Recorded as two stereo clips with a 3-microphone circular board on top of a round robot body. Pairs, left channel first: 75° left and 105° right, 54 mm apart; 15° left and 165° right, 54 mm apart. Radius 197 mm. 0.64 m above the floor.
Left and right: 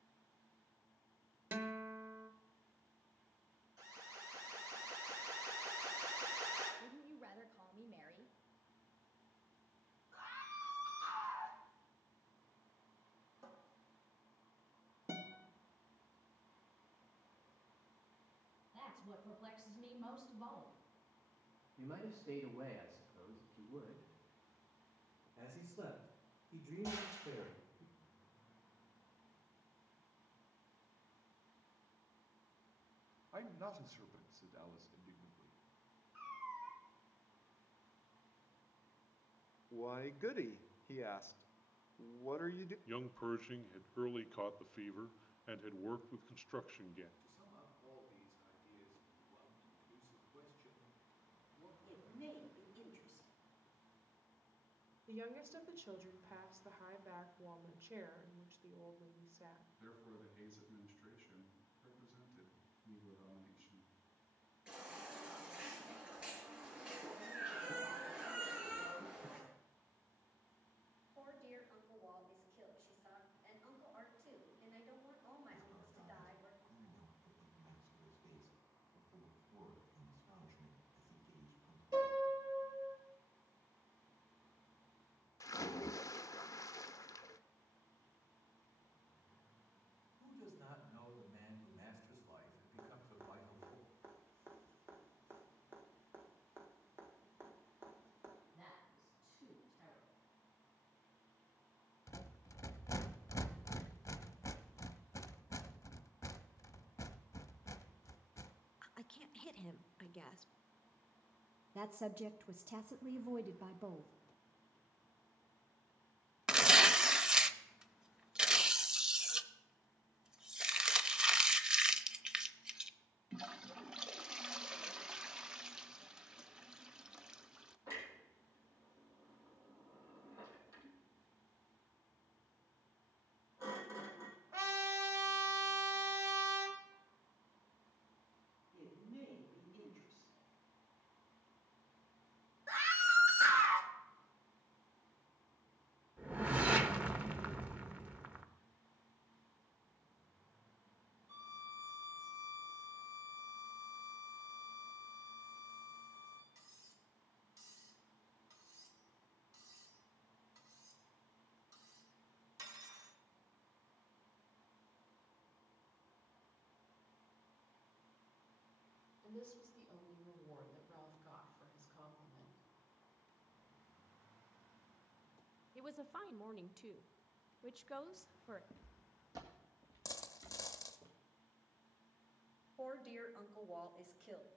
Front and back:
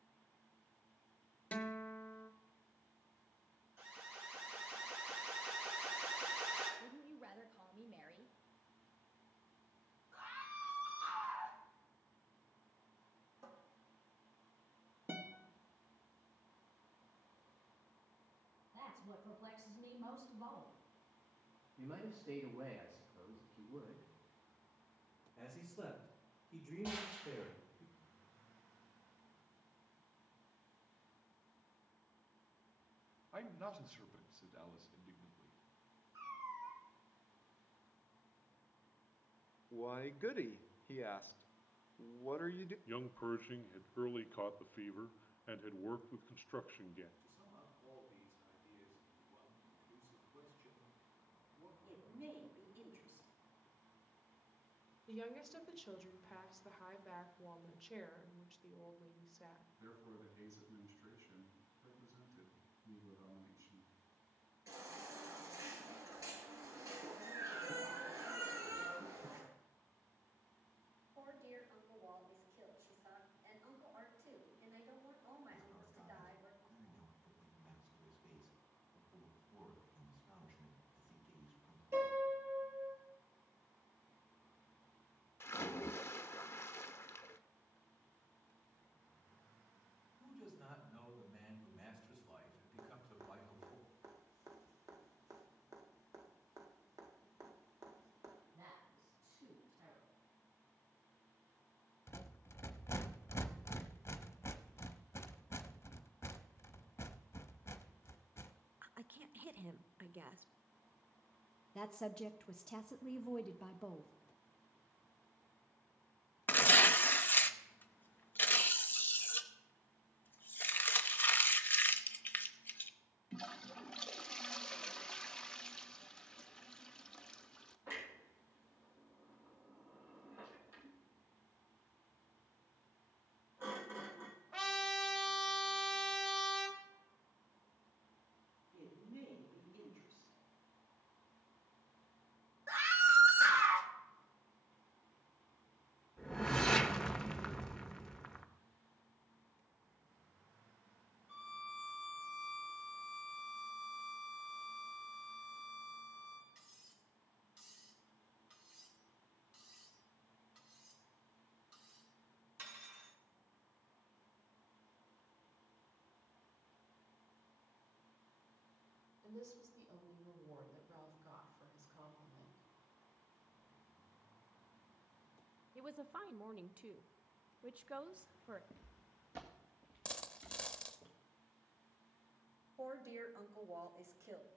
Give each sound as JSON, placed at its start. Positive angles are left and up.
{"t": 1.5, "sound": "a guitar", "azimuth_deg": -50, "distance_m": 0.9}
{"t": 3.8, "sound": "an alarm", "azimuth_deg": -120, "distance_m": 4.5}
{"t": 6.8, "sound": "a woman speaking", "azimuth_deg": -110, "distance_m": 1.4}
{"t": 10.1, "sound": "a scream", "azimuth_deg": -125, "distance_m": 6.0}
{"t": 13.4, "sound": "a cupboard door", "azimuth_deg": -135, "distance_m": 1.3}
{"t": 15.1, "sound": "a guitar", "azimuth_deg": -125, "distance_m": 2.0}
{"t": 18.7, "sound": "a woman speaking", "azimuth_deg": 180, "distance_m": 7.0}
{"t": 21.8, "sound": "a man speaking", "azimuth_deg": -125, "distance_m": 2.0}
{"t": 25.4, "sound": "a man speaking", "azimuth_deg": -70, "distance_m": 3.0}
{"t": 26.8, "sound": "a gunshot", "azimuth_deg": -105, "distance_m": 4.0}
{"t": 33.3, "sound": "a man speaking", "azimuth_deg": -95, "distance_m": 1.4}
{"t": 36.1, "sound": "a cat meowing", "azimuth_deg": -165, "distance_m": 4.0}
{"t": 39.7, "sound": "a man speaking", "azimuth_deg": 55, "distance_m": 0.7}
{"t": 42.9, "sound": "a man speaking", "azimuth_deg": 10, "distance_m": 0.7}
{"t": 47.2, "sound": "a man speaking", "azimuth_deg": -135, "distance_m": 7.5}
{"t": 51.8, "sound": "a woman speaking", "azimuth_deg": -125, "distance_m": 7.5}
{"t": 55.1, "sound": "a woman speaking", "azimuth_deg": -75, "distance_m": 1.6}
{"t": 59.8, "sound": "a man speaking", "azimuth_deg": -165, "distance_m": 7.0}
{"t": 64.7, "sound": "a baby crying", "azimuth_deg": -175, "distance_m": 7.5}
{"t": 71.2, "sound": "a woman speaking", "azimuth_deg": -145, "distance_m": 6.5}
{"t": 75.5, "sound": "a man speaking", "azimuth_deg": -100, "distance_m": 5.0}
{"t": 81.9, "sound": "a piano", "azimuth_deg": -130, "distance_m": 6.5}
{"t": 85.4, "sound": "a splash", "azimuth_deg": 55, "distance_m": 0.6}
{"t": 90.2, "sound": "a man speaking", "azimuth_deg": -90, "distance_m": 5.5}
{"t": 92.8, "sound": "dripping", "azimuth_deg": -150, "distance_m": 1.7}
{"t": 98.5, "sound": "a woman speaking", "azimuth_deg": -175, "distance_m": 4.5}
{"t": 102.1, "sound": "a rattle", "azimuth_deg": 50, "distance_m": 0.9}
{"t": 108.8, "sound": "a woman speaking", "azimuth_deg": 145, "distance_m": 0.9}
{"t": 111.8, "sound": "a woman speaking", "azimuth_deg": -60, "distance_m": 0.8}
{"t": 116.5, "sound": "tearing paper", "azimuth_deg": -30, "distance_m": 1.0}
{"t": 123.3, "sound": "a toilet flushing", "azimuth_deg": -45, "distance_m": 0.8}
{"t": 127.9, "sound": "a clunk", "azimuth_deg": -125, "distance_m": 4.0}
{"t": 134.5, "sound": "a trumpet", "azimuth_deg": -75, "distance_m": 2.0}
{"t": 138.7, "sound": "a woman speaking", "azimuth_deg": -140, "distance_m": 7.5}
{"t": 142.7, "sound": "a scream", "azimuth_deg": -140, "distance_m": 2.5}
{"t": 146.2, "sound": "a whoosh", "azimuth_deg": -60, "distance_m": 1.2}
{"t": 151.3, "sound": "a violin", "azimuth_deg": -115, "distance_m": 3.5}
{"t": 156.6, "sound": "cutlery clinking", "azimuth_deg": -90, "distance_m": 3.0}
{"t": 162.6, "sound": "cutlery clinking", "azimuth_deg": -115, "distance_m": 2.5}
{"t": 169.2, "sound": "a woman speaking", "azimuth_deg": -155, "distance_m": 4.5}
{"t": 175.8, "sound": "a woman speaking", "azimuth_deg": 175, "distance_m": 0.6}
{"t": 178.7, "sound": "footsteps", "azimuth_deg": -155, "distance_m": 1.1}
{"t": 180.1, "sound": "a dropped coin", "azimuth_deg": 85, "distance_m": 0.6}
{"t": 182.8, "sound": "a woman speaking", "azimuth_deg": 180, "distance_m": 2.5}